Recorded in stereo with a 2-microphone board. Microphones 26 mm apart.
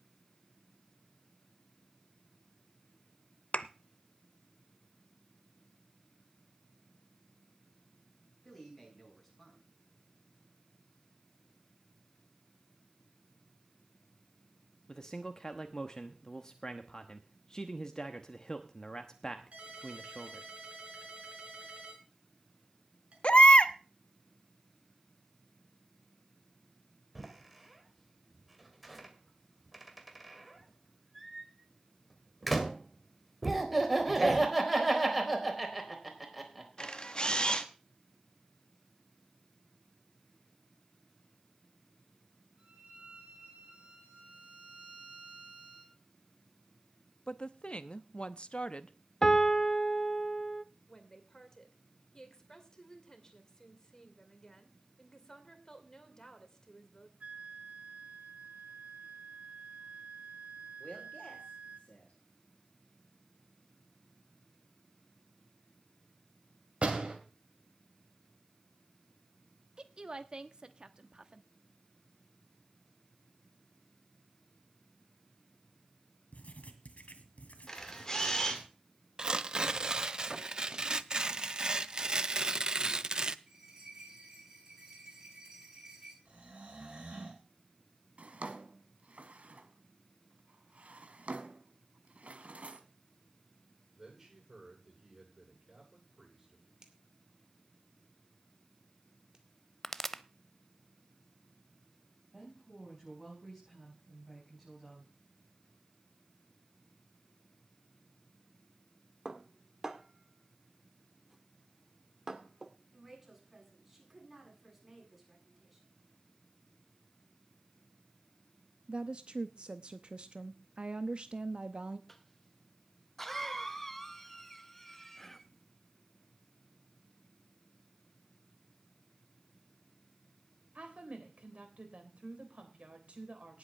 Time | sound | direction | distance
3.5 | a thud | 55° left (ahead or behind) | 0.6 m
8.4 | a man speaking | 10° left (ahead or behind) | 6 m
14.9 | a man speaking | 25° left (ahead or behind) | 0.9 m
19.5 | a ringtone | 55° right (ahead or behind) | 5.5 m
23.2 | a baby crying | 50° left (ahead or behind) | 0.7 m
27.1 | a door slam | 5° right (ahead or behind) | 2.0 m
33.4 | laughter | 5° right (ahead or behind) | 4 m
36.8 | a camera shutter | 35° left (ahead or behind) | 1.1 m
42.6 | a violin | 50° right (ahead or behind) | 6.5 m
47.3 | a woman speaking | 45° left (ahead or behind) | 0.7 m
49.2 | a piano | 20° left (ahead or behind) | 0.6 m
50.9 | a woman speaking | 25° left (ahead or behind) | 2.5 m
57.2 | a flute | 65° right (ahead or behind) | 1.2 m
60.8 | a man speaking | 65° left (ahead or behind) | 3 m
66.8 | a door slam | 50° right (ahead or behind) | 3 m
69.8 | a woman speaking | 35° right (ahead or behind) | 1.1 m
76.3 | writing | 80° left | 1.8 m
77.7 | a camera shutter | 25° left (ahead or behind) | 2.5 m
79.2 | tearing paper | 35° right (ahead or behind) | 0.5 m
83.5 | a bell | 30° right (ahead or behind) | 9.5 m
86.2 | snoring | 60° right (ahead or behind) | 7 m
88.2 | a drawer | 65° right (ahead or behind) | 1.3 m
94.0 | a man speaking | 15° right (ahead or behind) | 10 m
96.8 | a finger snap | 30° right (ahead or behind) | 2 m
99.8 | a pop | 10° left (ahead or behind) | 0.6 m
102.3 | a woman speaking | centre (ahead or behind) | 5 m
109.2 | dishes clattering | 20° right (ahead or behind) | 1.5 m
112.9 | a woman speaking | 10° right (ahead or behind) | 7.5 m
118.9 | a woman speaking | 45° right (ahead or behind) | 0.6 m
122.1 | a cough | 10° left (ahead or behind) | 0.7 m
125.2 | whispering | 15° left (ahead or behind) | 0.8 m
130.8 | a woman speaking | 60° right (ahead or behind) | 3.5 m